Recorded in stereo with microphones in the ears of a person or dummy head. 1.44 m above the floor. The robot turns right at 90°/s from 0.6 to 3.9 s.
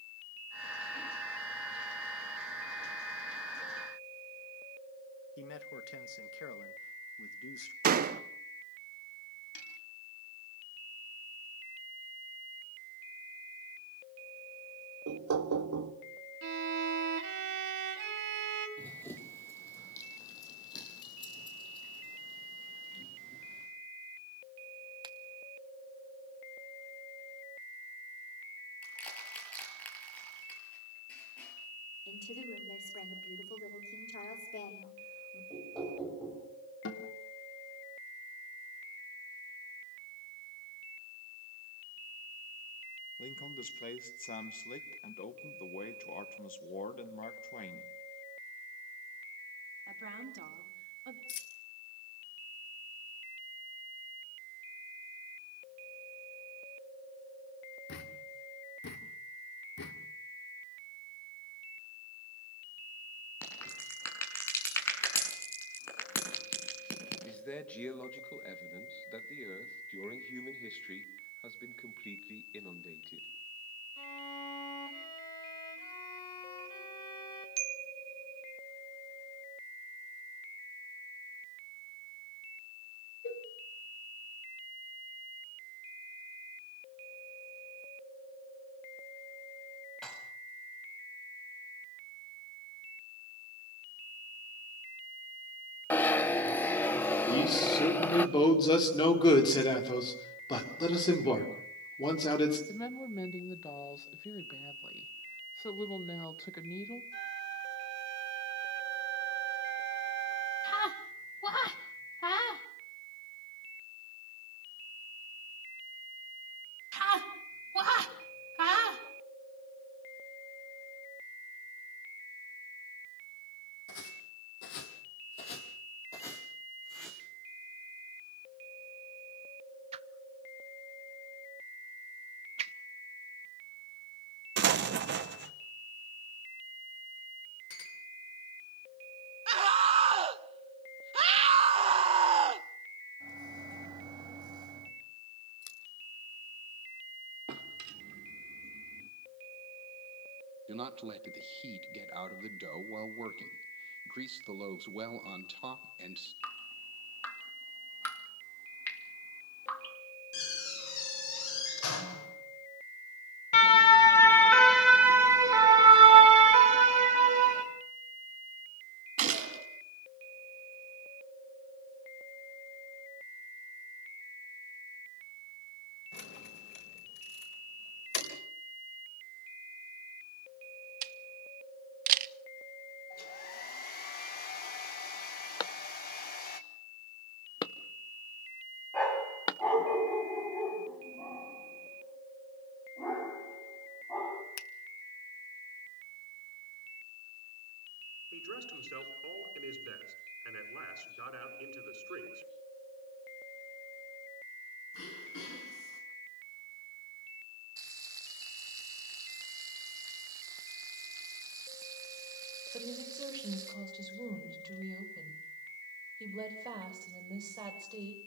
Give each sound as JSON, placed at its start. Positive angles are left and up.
{"t": 5.4, "sound": "a man speaking", "side_deg": 65, "distance_m": 1.3}
{"t": 7.8, "sound": "a door slam", "side_deg": -40, "distance_m": 1.0}
{"t": 9.6, "sound": "a snare drum", "side_deg": 70, "distance_m": 7.0}
{"t": 15.1, "sound": "knocking", "side_deg": -70, "distance_m": 1.5}
{"t": 16.4, "sound": "a violin", "side_deg": -60, "distance_m": 2.5}
{"t": 18.8, "sound": "running footsteps", "side_deg": 10, "distance_m": 3.0}
{"t": 25.0, "sound": "a finger snap", "side_deg": -20, "distance_m": 0.7}
{"t": 28.8, "sound": "crushing", "side_deg": 10, "distance_m": 7.0}
{"t": 32.1, "sound": "a woman speaking", "side_deg": 50, "distance_m": 4.5}
{"t": 35.5, "sound": "knocking", "side_deg": 5, "distance_m": 7.0}
{"t": 36.9, "sound": "a guitar", "side_deg": 70, "distance_m": 3.0}
{"t": 43.2, "sound": "a man speaking", "side_deg": 45, "distance_m": 1.5}
{"t": 49.9, "sound": "a woman speaking", "side_deg": -55, "distance_m": 3.0}
{"t": 51.3, "sound": "a dropped coin", "side_deg": 70, "distance_m": 2.0}
{"t": 57.9, "sound": "a thud", "side_deg": 55, "distance_m": 1.8}
{"t": 63.4, "sound": "a crack", "side_deg": 15, "distance_m": 7.0}
{"t": 67.2, "sound": "a man speaking", "side_deg": 10, "distance_m": 2.0}
{"t": 74.0, "sound": "a violin", "side_deg": 30, "distance_m": 3.0}
{"t": 77.6, "sound": "a chime", "side_deg": -40, "distance_m": 0.5}
{"t": 83.2, "sound": "a cowbell", "side_deg": 55, "distance_m": 3.5}
{"t": 90.0, "sound": "dishes clattering", "side_deg": 5, "distance_m": 7.0}
{"t": 95.9, "sound": "a zipper", "side_deg": 15, "distance_m": 0.9}
{"t": 97.3, "sound": "a man speaking", "side_deg": 30, "distance_m": 4.0}
{"t": 102.7, "sound": "a woman speaking", "side_deg": 20, "distance_m": 1.5}
{"t": 107.1, "sound": "a flute", "side_deg": -55, "distance_m": 1.5}
{"t": 110.6, "sound": "a scream", "side_deg": 20, "distance_m": 1.2}
{"t": 116.9, "sound": "a scream", "side_deg": -80, "distance_m": 2.5}
{"t": 123.9, "sound": "footsteps", "side_deg": 65, "distance_m": 3.5}
{"t": 129.9, "sound": "a whoosh", "side_deg": -30, "distance_m": 0.6}
{"t": 134.6, "sound": "an explosion", "side_deg": -55, "distance_m": 1.3}
{"t": 137.7, "sound": "a clink", "side_deg": 70, "distance_m": 3.0}
{"t": 139.5, "sound": "a scream", "side_deg": -30, "distance_m": 0.9}
{"t": 143.2, "sound": "a microwave", "side_deg": -20, "distance_m": 3.0}
{"t": 145.6, "sound": "scissors", "side_deg": 60, "distance_m": 2.0}
{"t": 147.5, "sound": "a drawer", "side_deg": -55, "distance_m": 1.8}
{"t": 150.7, "sound": "a man speaking", "side_deg": -30, "distance_m": 1.3}
{"t": 156.4, "sound": "dripping", "side_deg": 15, "distance_m": 2.0}
{"t": 160.3, "sound": "a door slam", "side_deg": 85, "distance_m": 5.0}
{"t": 163.5, "sound": "a siren", "side_deg": 35, "distance_m": 2.5}
{"t": 169.2, "sound": "a gunshot", "side_deg": -35, "distance_m": 3.0}
{"t": 176.1, "sound": "keys jangling", "side_deg": 60, "distance_m": 4.0}
{"t": 181.0, "sound": "a camera shutter", "side_deg": -45, "distance_m": 0.6}
{"t": 183.1, "sound": "a hair dryer", "side_deg": 50, "distance_m": 1.2}
{"t": 185.6, "sound": "a clap", "side_deg": 25, "distance_m": 0.6}
{"t": 188.9, "sound": "a dog barking", "side_deg": 10, "distance_m": 4.0}
{"t": 194.6, "sound": "a finger snap", "side_deg": 50, "distance_m": 0.7}
{"t": 198.3, "sound": "a man speaking", "side_deg": -70, "distance_m": 6.0}
{"t": 204.9, "sound": "throat clearing", "side_deg": 75, "distance_m": 5.5}
{"t": 207.8, "sound": "frying", "side_deg": -15, "distance_m": 1.3}
{"t": 212.7, "sound": "a woman speaking", "side_deg": -20, "distance_m": 5.0}